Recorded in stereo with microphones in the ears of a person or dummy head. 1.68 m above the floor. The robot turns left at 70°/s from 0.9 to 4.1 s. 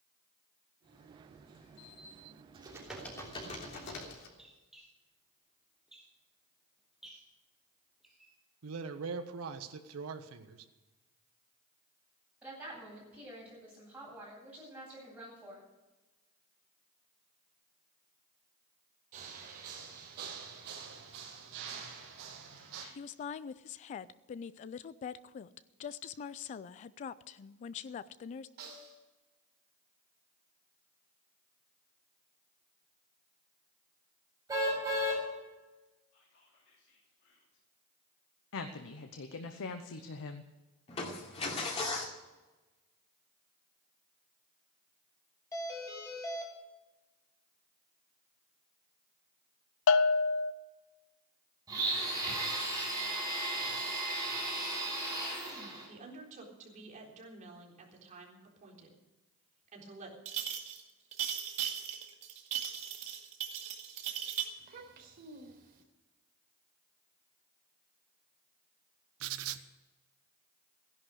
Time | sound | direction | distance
2.5 | typing on a keyboard | 150° right | 3.5 m
4.4 | a squeak | centre (ahead or behind) | 3.5 m
8.6 | a man speaking | 80° right | 1.3 m
12.4 | a woman speaking | 10° right (ahead or behind) | 10 m
19.1 | footsteps | 40° right (ahead or behind) | 3.5 m
22.9 | a woman speaking | 40° left (ahead or behind) | 0.5 m
28.6 | a snare drum | 55° right (ahead or behind) | 5.5 m
34.5 | a car horn | 20° right (ahead or behind) | 5.5 m
36.1 | whispering | 55° left (ahead or behind) | 3.5 m
38.5 | a woman speaking | 75° left (ahead or behind) | 1.0 m
40.9 | crushing | 30° left (ahead or behind) | 2 m
45.5 | a doorbell | 20° left (ahead or behind) | 3 m
49.9 | a bell | 70° left (ahead or behind) | 0.7 m
51.7 | a blender | 15° right (ahead or behind) | 9.5 m
55.9 | a woman speaking | 40° right (ahead or behind) | 4 m
60.2 | a clink | 35° right (ahead or behind) | 2 m
64.6 | a child speaking | 50° right (ahead or behind) | 3.5 m
69.2 | writing | 75° right (ahead or behind) | 0.9 m